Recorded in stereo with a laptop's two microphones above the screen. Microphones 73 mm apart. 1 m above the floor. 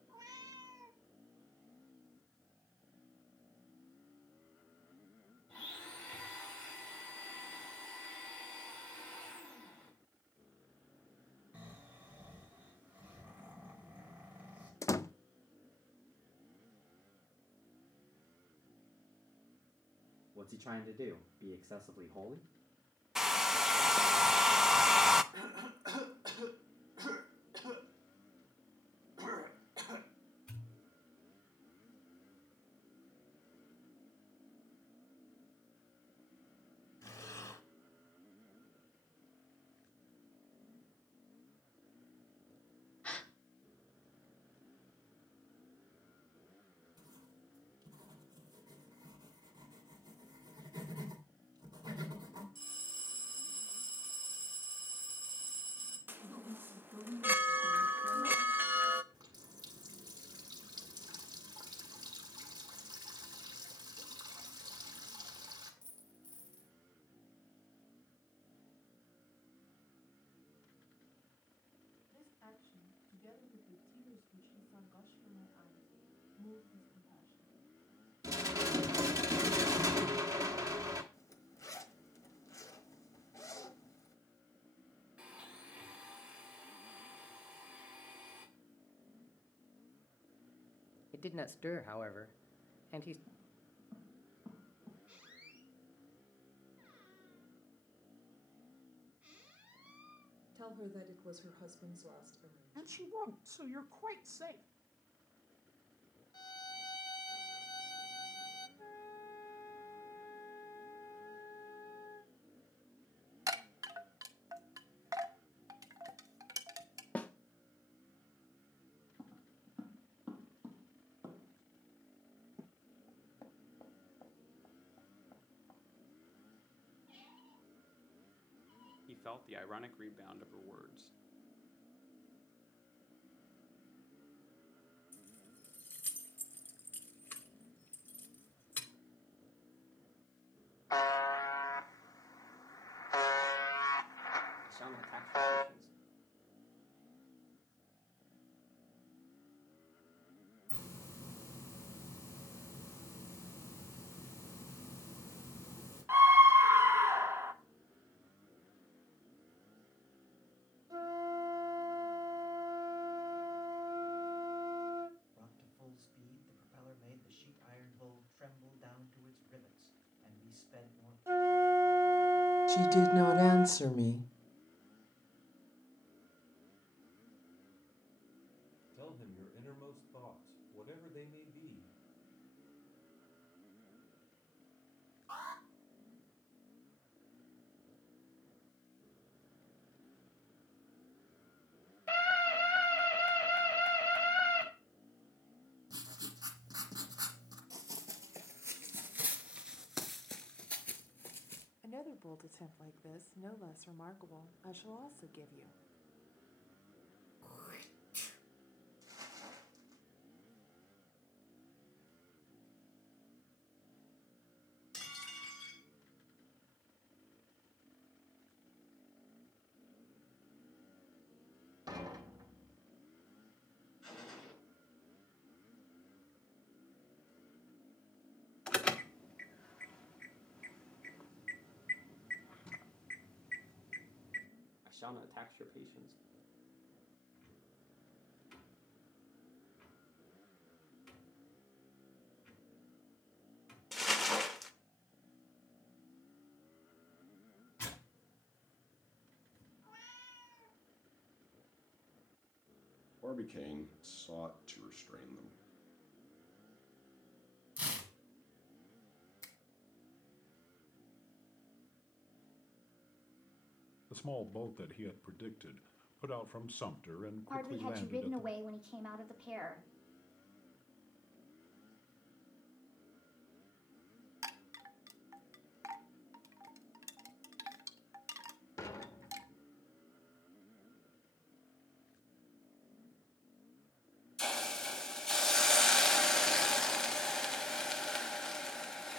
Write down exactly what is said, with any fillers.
What's he trying to do? Be excessively holy? Together with the tears which he saw gush from my eyes, moved his compassion. It did not stir, however, and he... Tell her that it was her husband's last image. And she won't, so you're quite safe. He felt the ironic rebound of her words. Sound like tax violations. She did not answer me. Tell him your innermost thoughts, whatever they may be. Another bold attempt like this, no less remarkable, I shall also give you. Shall not tax your patience. Barbicane sought to restrain them. The small boat that he had predicted put out from Sumter and quickly landed. Hardly had you ridden away when he came out of the pier.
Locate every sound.
0.1 s a cat meowing: 60° right (ahead or behind), 1.3 m
5.5 s a blender: 15° left (ahead or behind), 5.5 m
11.5 s snoring: 20° right (ahead or behind), 4 m
14.8 s a door slam: 45° left (ahead or behind), 0.5 m
20.4 s a man speaking: 60° right (ahead or behind), 1.6 m
23.1 s a hair dryer: 5° right (ahead or behind), 0.7 m
25.3 s a cough: 65° right (ahead or behind), 3 m
30.5 s a pop: 10° left (ahead or behind), 6.5 m
37.0 s breathing: 40° left (ahead or behind), 1.4 m
43.0 s a gasp: 15° left (ahead or behind), 0.8 m
47.0 s writing: 75° right (ahead or behind), 2.5 m
52.5 s a bell: 5° left (ahead or behind), 6 m
56.1 s a chime: 30° right (ahead or behind), 0.6 m
59.1 s a running tap: 85° right, 1.9 m
65.8 s a dropped coin: 15° left (ahead or behind), 3.5 m
72.1 s a woman speaking: 30° left (ahead or behind), 5 m
78.2 s dishes clattering: 55° right (ahead or behind), 1.2 m
81.1 s a zipper: 45° left (ahead or behind), 1.3 m
85.2 s a blender: 15° right (ahead or behind), 2.5 m
91.1 s a man speaking: 30° left (ahead or behind), 0.8 m
93.3 s footsteps: 25° right (ahead or behind), 3.5 m; by 95.0 s 40° right (ahead or behind), 3 m
95.1 s a squeak: 20° right (ahead or behind), 2.5 m
100.5 s a woman speaking: 70° right (ahead or behind), 2 m
102.8 s a woman speaking: 40° right (ahead or behind), 1.1 m
106.3 s a violin: 70° left (ahead or behind), 0.6 m
108.8 s a flute: 40° left (ahead or behind), 4 m
113.5 s a chime: 50° right (ahead or behind), 0.7 m
117.2 s a snare drum: 20° left (ahead or behind), 0.8 m
119.2 s footsteps: 5° right (ahead or behind), 2.5 m; by 122.7 s 50° right (ahead or behind), 3 m
123.1 s knocking: 40° left (ahead or behind), 1.7 m
127.1 s a squeak: 15° right (ahead or behind), 3.5 m
129.1 s a man speaking: 5° right (ahead or behind), 0.7 m
135.1 s keys jangling: 25° left (ahead or behind), 0.7 m
140.9 s a buzzer: 50° left (ahead or behind), 0.7 m
144.6 s a man speaking: 55° right (ahead or behind), 2 m
150.7 s a hiss: 35° left (ahead or behind), 3.5 m
156.1 s a scream: 35° right (ahead or behind), 0.8 m
160.9 s a flute: 55° right (ahead or behind), 0.6 m
165.3 s a man speaking: 15° right (ahead or behind), 4.5 m
171.3 s a flute: 35° right (ahead or behind), 0.5 m
172.7 s a woman speaking: 45° left (ahead or behind), 1.1 m
178.9 s a man speaking: 40° left (ahead or behind), 5 m
185.3 s an alarm: 20° left (ahead or behind), 6.5 m
192.1 s a scream: 25° left (ahead or behind), 5.5 m
195.9 s writing: 65° right (ahead or behind), 2.0 m
197.7 s running footsteps: 55° right (ahead or behind), 1.5 m; by 201.7 s 35° left (ahead or behind), 1.4 m
201.8 s a woman speaking: 30° left (ahead or behind), 0.8 m
207.4 s throat clearing: 25° left (ahead or behind), 3 m
209.0 s crumpling: 55° right (ahead or behind), 2 m
214.9 s dishes clattering: 10° left (ahead or behind), 7.5 m
221.9 s dishes clattering: 60° right (ahead or behind), 3 m
224.0 s a gunshot: 5° left (ahead or behind), 6.5 m
228.7 s an alarm: 15° left (ahead or behind), 1.1 m
234.8 s a man speaking: 65° right (ahead or behind), 1.3 m
237.3 s a cupboard door: 5° left (ahead or behind), 5 m
243.9 s crumpling: centre (ahead or behind), 1.2 m
247.8 s tearing paper: 25° left (ahead or behind), 7 m
249.8 s a cat meowing: 35° left (ahead or behind), 2.0 m
253.2 s a man speaking: 5° left (ahead or behind), 1.5 m
257.8 s tearing paper: 20° right (ahead or behind), 3 m
259.4 s a finger snap: 45° left (ahead or behind), 1.3 m
264.1 s a man speaking: 25° left (ahead or behind), 0.8 m
267.5 s a woman speaking: 15° right (ahead or behind), 3 m
274.4 s a chime: 45° right (ahead or behind), 0.6 m
278.8 s dishes clattering: 40° left (ahead or behind), 1.2 m
284.4 s a hiss: 5° left (ahead or behind), 1.0 m